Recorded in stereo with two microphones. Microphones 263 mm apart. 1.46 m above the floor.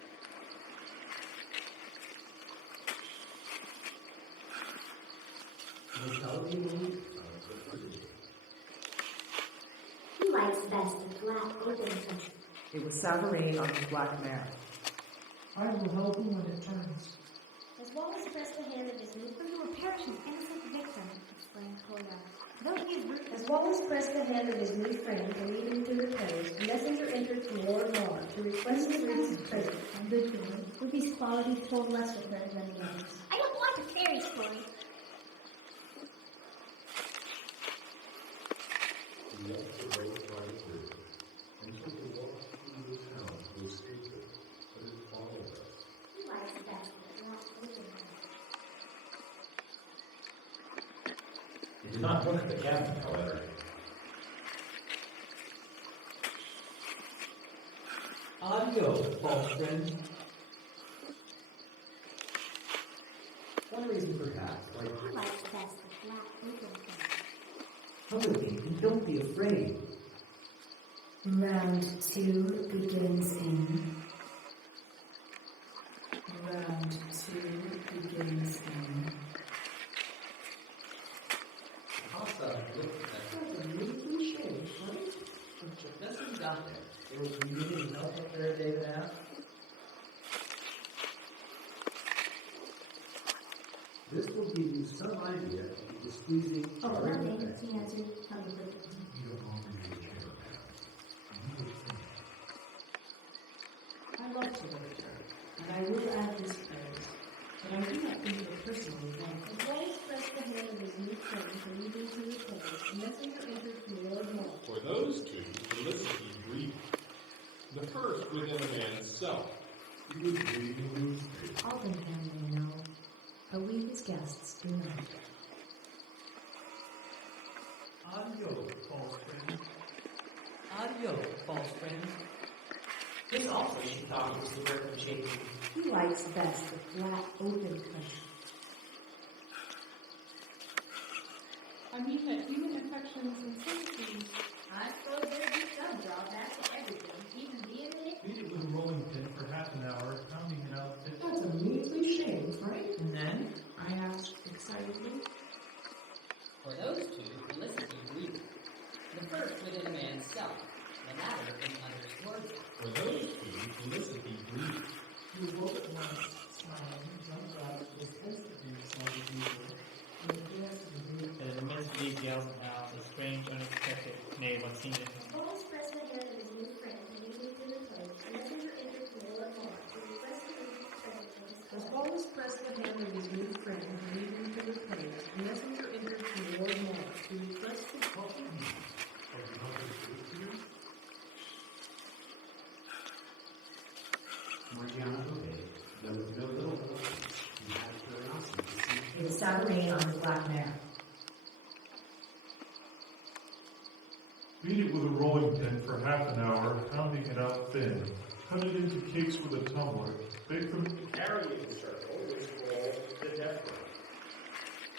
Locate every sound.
5.9 s a man speaking: 40° right (ahead or behind), 1.6 m
10.2 s a woman speaking: 50° left (ahead or behind), 1.1 m
12.7 s a woman speaking: 10° left (ahead or behind), 0.5 m
15.6 s a woman speaking: 80° left, 2 m
17.8 s a woman speaking: 25° left (ahead or behind), 0.7 m
19.4 s a woman speaking: 75° right (ahead or behind), 0.5 m
23.3 s a woman speaking: 10° left (ahead or behind), 1.1 m
28.7 s a woman speaking: 40° right (ahead or behind), 0.5 m
33.3 s a woman speaking: 70° right (ahead or behind), 0.5 m
39.3 s a man speaking: 50° left (ahead or behind), 2 m
46.1 s a woman speaking: 45° left (ahead or behind), 1.4 m
51.8 s a man speaking: 85° left, 1.8 m
58.4 s a man speaking: 25° left (ahead or behind), 1.0 m
63.7 s a man speaking: 10° right (ahead or behind), 1.1 m
65.0 s a woman speaking: 70° right (ahead or behind), 0.5 m
68.1 s a man speaking: 55° left (ahead or behind), 1.1 m
71.2 s a woman speaking: 45° right (ahead or behind), 1.0 m
76.3 s a woman speaking: 75° left (ahead or behind), 1.7 m
82.0 s a man speaking: 80° left, 1.6 m
83.3 s a woman speaking: 20° right (ahead or behind), 1.2 m
86.0 s a man speaking: 35° right (ahead or behind), 1.8 m
87.4 s a man speaking: 60° left (ahead or behind), 2 m
94.1 s a man speaking: 70° left (ahead or behind), 0.8 m
96.8 s a woman speaking: 75° left (ahead or behind), 1.5 m
98.8 s a man speaking: 85° right, 1.6 m
104.2 s a woman speaking: 80° right, 1.8 m
109.5 s a woman speaking: 45° right (ahead or behind), 0.9 m
114.7 s a man speaking: 20° right (ahead or behind), 0.7 m
120.1 s a man speaking: 45° left (ahead or behind), 2.0 m
121.6 s a woman speaking: 60° right (ahead or behind), 0.5 m
128.0 s a man speaking: 75° left (ahead or behind), 1.2 m
130.7 s a man speaking: centre (ahead or behind), 0.8 m
133.3 s a woman speaking: 70° left (ahead or behind), 1.5 m
135.8 s a woman speaking: 35° right (ahead or behind), 0.7 m
141.9 s a woman speaking: 20° right (ahead or behind), 0.8 m
144.7 s a woman speaking: 50° right (ahead or behind), 0.9 m
148.2 s a man speaking: 50° right (ahead or behind), 1.5 m
151.2 s a woman speaking: 85° right, 1.6 m
153.0 s a woman speaking: 55° left (ahead or behind), 0.7 m
156.6 s a man speaking: 20° right (ahead or behind), 0.9 m
162.8 s a man speaking: 50° right (ahead or behind), 1.5 m
165.3 s a woman speaking: 75° left (ahead or behind), 1.1 m
171.4 s a man speaking: 25° left (ahead or behind), 0.5 m
175.2 s a woman speaking: 55° left (ahead or behind), 1.2 m
181.7 s a woman speaking: 70° right (ahead or behind), 0.6 m
188.1 s a man speaking: 60° left (ahead or behind), 1.9 m
194.7 s a man speaking: 70° left (ahead or behind), 0.8 m
199.1 s a woman speaking: 45° right (ahead or behind), 1.5 m
204.6 s a man speaking: 85° right, 1.5 m
210.9 s a man speaking: 30° left (ahead or behind), 1.1 m